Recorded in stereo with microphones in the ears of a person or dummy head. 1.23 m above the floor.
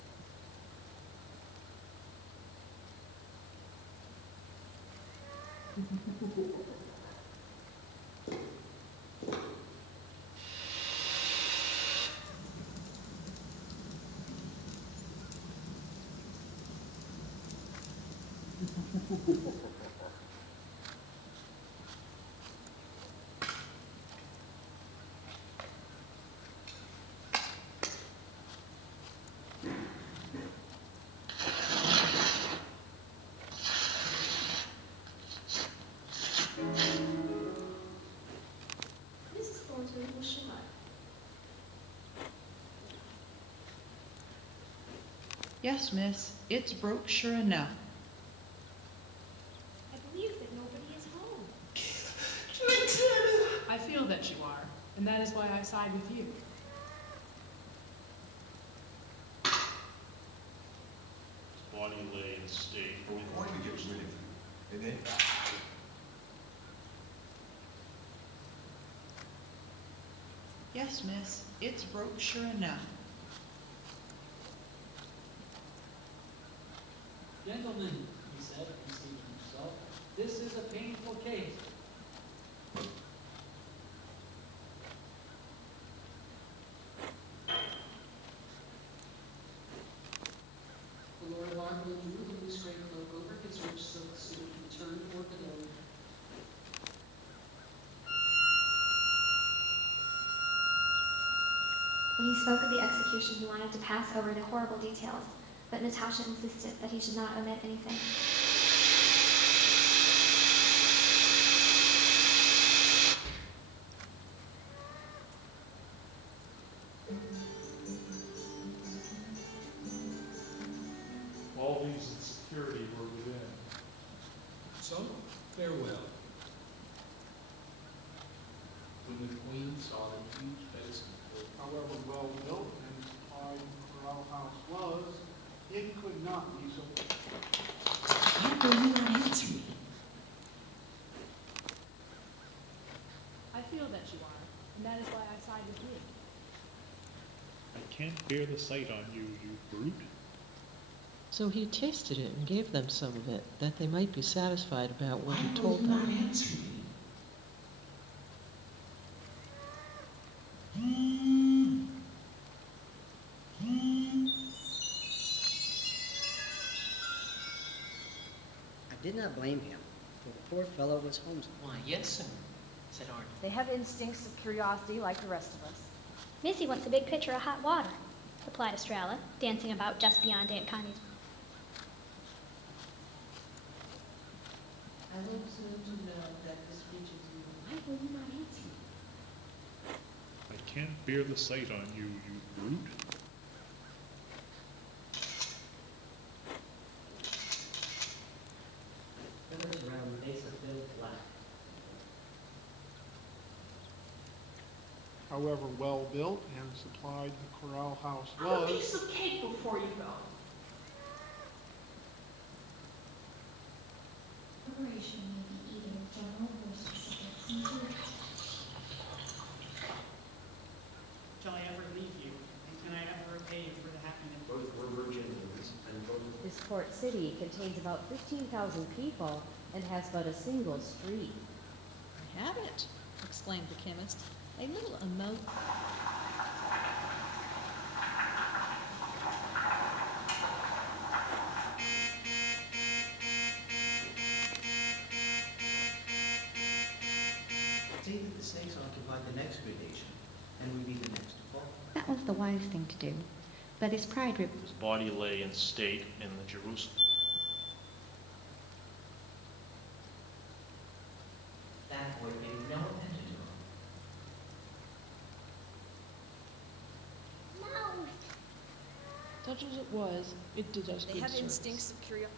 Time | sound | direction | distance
5.8 | laughter | 85° left | 1.0 m
8.3 | tapping | 55° left (ahead or behind) | 2 m
10.4 | a hair dryer | 40° right (ahead or behind) | 1.8 m
12.2 | a crack | 75° left (ahead or behind) | 1.1 m
18.6 | laughter | 40° left (ahead or behind) | 0.8 m
23.4 | a camera shutter | 10° right (ahead or behind) | 0.6 m
29.6 | running footsteps | 10° left (ahead or behind) | 1.3 m
31.3 | tearing paper | 30° right (ahead or behind) | 0.8 m
36.6 | a piano | 60° left (ahead or behind) | 4 m
39.3 | a woman speaking | 60° left (ahead or behind) | 6.5 m
45.6 | a woman speaking | 10° right (ahead or behind) | 0.6 m
49.9 | a woman speaking | 40° right (ahead or behind) | 1.5 m
51.8 | a sneeze | 40° left (ahead or behind) | 2 m
53.7 | a woman speaking | 80° left | 1.3 m
59.4 | a camera shutter | centre (ahead or behind) | 3.5 m
61.5 | a man speaking | 35° right (ahead or behind) | 3 m
63.1 | a man speaking | 70° right (ahead or behind) | 2.5 m
65.0 | a splash | 55° right (ahead or behind) | 1.6 m
70.7 | a woman speaking | 40° right (ahead or behind) | 1.0 m
77.5 | a man speaking | 35° right (ahead or behind) | 3.5 m
82.7 | a crack | 25° right (ahead or behind) | 0.5 m
87.5 | a piano | 55° left (ahead or behind) | 7 m
91.2 | a woman speaking | centre (ahead or behind) | 3 m
98.1 | a violin | 70° left (ahead or behind) | 6 m
102.2 | a woman speaking | 10° right (ahead or behind) | 2 m
107.9 | a hair dryer | 45° right (ahead or behind) | 0.9 m
113.2 | a door slam | 35° right (ahead or behind) | 2.5 m
117.1 | a guitar | 55° left (ahead or behind) | 6.5 m
121.5 | a man speaking | 40° left (ahead or behind) | 1.4 m
124.8 | a man speaking | 60° right (ahead or behind) | 2 m
129.1 | a man speaking | 65° left (ahead or behind) | 4 m
131.6 | a man speaking | 20° right (ahead or behind) | 3.5 m
137.0 | crumpling | 15° left (ahead or behind) | 0.6 m
138.3 | a woman speaking | 30° right (ahead or behind) | 1.2 m
143.5 | a woman speaking | 65° right (ahead or behind) | 0.7 m
147.8 | a man speaking | 35° right (ahead or behind) | 0.7 m
151.3 | a woman speaking | 30° right (ahead or behind) | 0.5 m
155.2 | a woman speaking | 20° left (ahead or behind) | 6 m
160.7 | a phone buzzing | 5° left (ahead or behind) | 2.5 m
164.3 | a chime | 75° left (ahead or behind) | 3.5 m
168.9 | a man speaking | 40° left (ahead or behind) | 0.5 m
171.6 | a woman speaking | 5° right (ahead or behind) | 2 m
173.4 | a woman speaking | 15° left (ahead or behind) | 0.6 m
176.4 | a woman speaking | centre (ahead or behind) | 0.7 m
180.0 | a chime | 85° left | 6.5 m
185.1 | a woman speaking | 60° left (ahead or behind) | 7 m
187.6 | a woman speaking | 10° right (ahead or behind) | 0.9 m
190.5 | a man speaking | 50° right (ahead or behind) | 0.8 m
195.1 | a camera shutter | 15° left (ahead or behind) | 1.9 m
199.5 | a man speaking | 60° right (ahead or behind) | 2.5 m
205.3 | a man speaking | centre (ahead or behind) | 0.6 m
208.4 | a woman speaking | 20° right (ahead or behind) | 5 m
214.6 | a woman speaking | 45° left (ahead or behind) | 5 m
216.8 | chewing | 60° right (ahead or behind) | 2.5 m
221.4 | a man speaking | 75° right (ahead or behind) | 1.8 m
224.5 | a man speaking | 75° left (ahead or behind) | 4.5 m
226.4 | a woman speaking | 15° right (ahead or behind) | 0.7 m
232.2 | a woman speaking | 25° left (ahead or behind) | 0.5 m
235.5 | boiling | 85° left | 5 m
241.8 | an alarm clock | 5° left (ahead or behind) | 5 m
248.0 | a man speaking | 60° left (ahead or behind) | 2 m
251.9 | a woman speaking | 10° right (ahead or behind) | 0.6 m
254.6 | a man speaking | centre (ahead or behind) | 1.0 m
257.0 | a chime | 60° left (ahead or behind) | 3 m
261.9 | a man speaking | 35° left (ahead or behind) | 6.5 m
267.5 | a child speaking | 25° right (ahead or behind) | 1.0 m
269.4 | a woman speaking | 25° right (ahead or behind) | 0.9 m
271.1 | a woman speaking | 65° right (ahead or behind) | 0.6 m